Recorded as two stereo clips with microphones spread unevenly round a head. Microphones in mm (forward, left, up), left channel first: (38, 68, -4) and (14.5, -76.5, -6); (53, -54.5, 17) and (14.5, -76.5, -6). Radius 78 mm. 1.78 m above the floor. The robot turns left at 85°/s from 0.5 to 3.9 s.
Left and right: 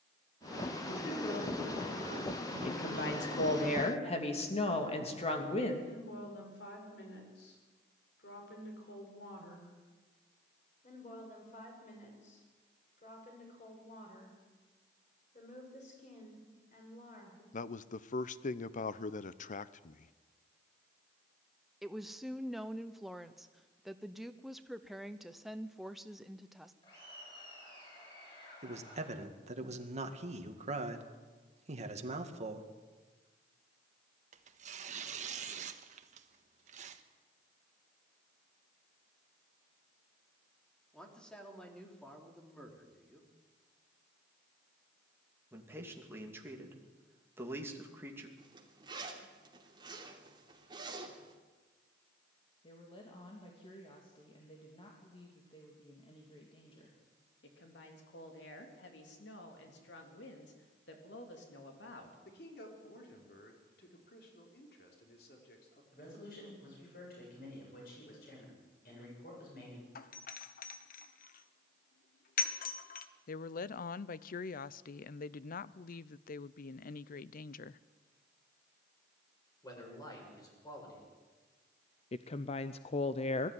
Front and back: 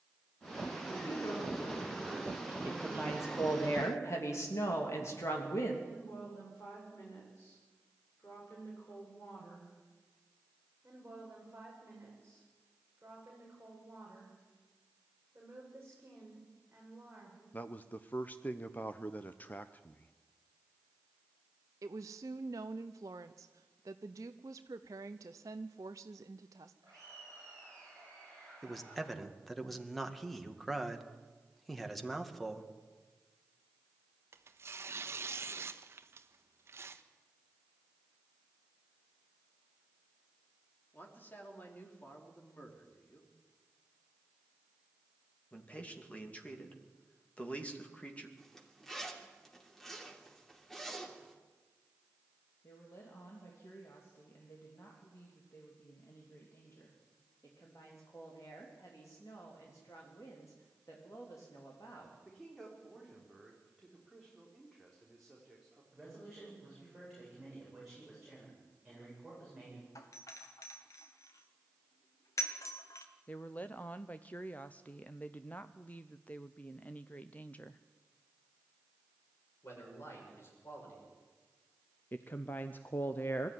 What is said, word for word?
It combines cold air, heavy snow, and strong wind. That was the first thing about her that attracted me. It was soon known in Florence that the Duke was preparing to send forces into Tuscany. It was evident that it was not he who cried. He had his mouth full. Want to saddle my new farm with a murder, do you? When patiently entreated, the least of creatures. They were led on by curiosity, and they did not believe that they would be in any great danger. It combines cold air, heavy snow, and strong winds that blow the snow about. The king of Württemberg took a personal interest in his subjects' upcoming resolution was troubles. referred to a committee of which he was chairman, and a report was made in. They were led on by curiosity, and they did not believe that they would be in any great danger. Whether life is quality. It combines cold air,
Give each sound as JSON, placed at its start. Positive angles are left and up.
{"t": 0.9, "sound": "a man speaking", "azimuth_deg": 50, "distance_m": 8.0}
{"t": 2.6, "sound": "a woman speaking", "azimuth_deg": 140, "distance_m": 3.0}
{"t": 5.8, "sound": "a woman speaking", "azimuth_deg": 80, "distance_m": 6.0}
{"t": 10.8, "sound": "a woman speaking", "azimuth_deg": 130, "distance_m": 6.0}
{"t": 17.5, "sound": "a man speaking", "azimuth_deg": 55, "distance_m": 0.7}
{"t": 21.8, "sound": "a woman speaking", "azimuth_deg": 170, "distance_m": 0.7}
{"t": 26.8, "sound": "laughter", "azimuth_deg": 145, "distance_m": 8.5}
{"t": 28.6, "sound": "a man speaking", "azimuth_deg": -55, "distance_m": 2.0}
{"t": 34.3, "sound": "tearing paper", "azimuth_deg": -110, "distance_m": 1.1}
{"t": 40.9, "sound": "a man speaking", "azimuth_deg": -5, "distance_m": 3.5}
{"t": 45.5, "sound": "a man speaking", "azimuth_deg": -25, "distance_m": 2.5}
{"t": 48.4, "sound": "a zipper", "azimuth_deg": -40, "distance_m": 3.0}
{"t": 52.6, "sound": "a woman speaking", "azimuth_deg": 25, "distance_m": 3.0}
{"t": 57.4, "sound": "a woman speaking", "azimuth_deg": 85, "distance_m": 3.5}
{"t": 62.2, "sound": "a man speaking", "azimuth_deg": 110, "distance_m": 4.0}
{"t": 65.9, "sound": "a man speaking", "azimuth_deg": 120, "distance_m": 9.0}
{"t": 70.0, "sound": "a doorbell", "azimuth_deg": 50, "distance_m": 1.3}
{"t": 73.3, "sound": "a woman speaking", "azimuth_deg": 70, "distance_m": 0.6}
{"t": 79.6, "sound": "a man speaking", "azimuth_deg": 15, "distance_m": 7.5}
{"t": 82.1, "sound": "a woman speaking", "azimuth_deg": 40, "distance_m": 0.7}